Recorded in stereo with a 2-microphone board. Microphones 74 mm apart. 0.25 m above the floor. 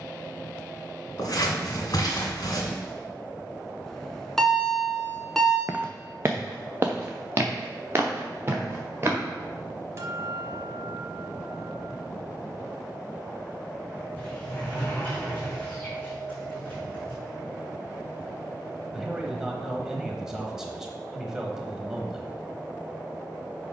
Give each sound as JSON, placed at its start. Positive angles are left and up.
{"t": 1.2, "sound": "scissors", "side_deg": 60, "distance_m": 2.5}
{"t": 3.9, "sound": "a bell", "side_deg": 5, "distance_m": 1.1}
{"t": 5.7, "sound": "footsteps", "side_deg": -35, "distance_m": 0.7}
{"t": 10.0, "sound": "a guitar", "side_deg": -35, "distance_m": 1.0}
{"t": 14.2, "sound": "a sliding door", "side_deg": 15, "distance_m": 3.5}
{"t": 18.9, "sound": "a man speaking", "side_deg": -5, "distance_m": 1.1}